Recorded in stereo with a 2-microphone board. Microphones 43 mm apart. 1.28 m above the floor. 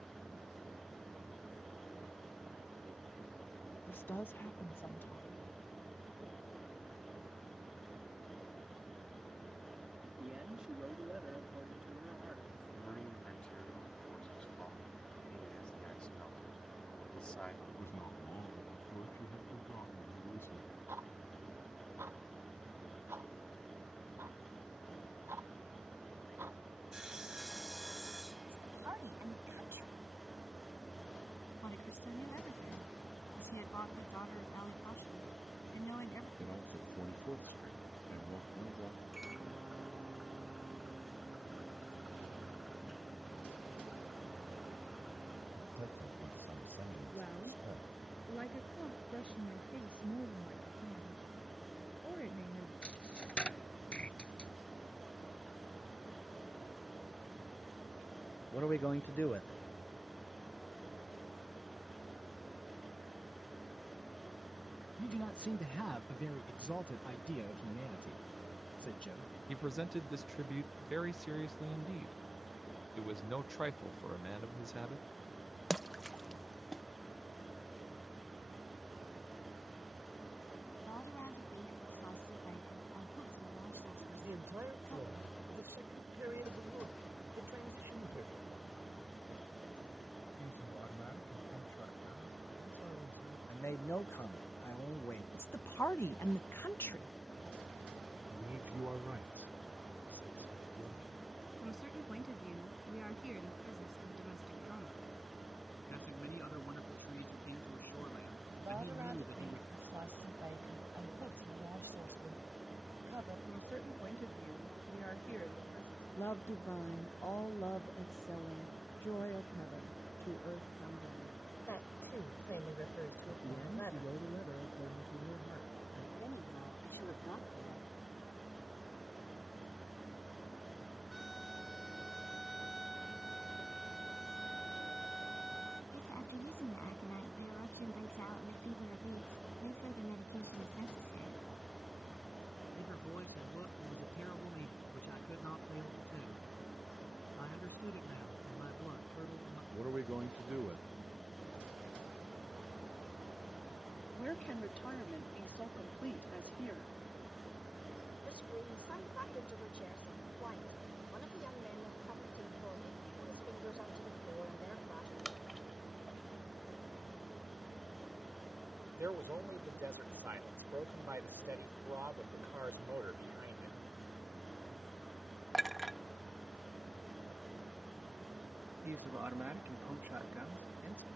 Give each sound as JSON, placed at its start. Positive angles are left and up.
{"t": 3.9, "sound": "a woman speaking", "side_deg": 60}
{"t": 10.0, "sound": "a man speaking", "side_deg": -20}
{"t": 12.7, "sound": "a man speaking", "side_deg": 25}
{"t": 17.6, "sound": "a man speaking", "side_deg": 85}
{"t": 20.9, "sound": "ticking", "side_deg": -85}
{"t": 26.9, "sound": "sawing", "side_deg": -15}
{"t": 28.5, "sound": "a woman speaking", "side_deg": -80}
{"t": 31.6, "sound": "a woman speaking", "side_deg": 90}
{"t": 36.4, "sound": "a man speaking", "side_deg": 50}
{"t": 39.1, "sound": "a microwave", "side_deg": -10}
{"t": 45.5, "sound": "a man speaking", "side_deg": -75}
{"t": 47.1, "sound": "a woman speaking", "side_deg": 30}
{"t": 52.8, "sound": "a dropped coin", "side_deg": 30}
{"t": 58.5, "sound": "a man speaking", "side_deg": 40}
{"t": 65.0, "sound": "a man speaking", "side_deg": 25}
{"t": 69.5, "sound": "a man speaking", "side_deg": -10}
{"t": 75.7, "sound": "a splash", "side_deg": 15}
{"t": 80.8, "sound": "a woman speaking", "side_deg": 70}
{"t": 84.0, "sound": "a man speaking", "side_deg": -70}
{"t": 90.4, "sound": "a man speaking", "side_deg": 60}
{"t": 93.5, "sound": "a man speaking", "side_deg": 75}
{"t": 95.3, "sound": "a woman speaking", "side_deg": 70}
{"t": 98.2, "sound": "a man speaking", "side_deg": -40}
{"t": 101.6, "sound": "a woman speaking", "side_deg": 15}
{"t": 105.9, "sound": "a man speaking", "side_deg": 50}
{"t": 108.6, "sound": "a woman speaking", "side_deg": -90}
{"t": 113.5, "sound": "a woman speaking", "side_deg": 45}
{"t": 116.2, "sound": "a woman speaking", "side_deg": 80}
{"t": 121.7, "sound": "a woman speaking", "side_deg": 60}
{"t": 123.3, "sound": "a man speaking", "side_deg": 90}
{"t": 126.2, "sound": "a woman speaking", "side_deg": 85}
{"t": 131.1, "sound": "a violin", "side_deg": 5}
{"t": 135.9, "sound": "a woman speaking", "side_deg": 65}
{"t": 142.8, "sound": "a man speaking", "side_deg": 55}
{"t": 149.7, "sound": "a man speaking", "side_deg": -35}
{"t": 154.2, "sound": "a woman speaking", "side_deg": 35}
{"t": 158.2, "sound": "a woman speaking", "side_deg": 25}
{"t": 165.2, "sound": "a splash", "side_deg": 10}
{"t": 169.0, "sound": "a man speaking", "side_deg": -65}
{"t": 175.5, "sound": "a clink", "side_deg": 5}
{"t": 178.8, "sound": "a man speaking", "side_deg": -50}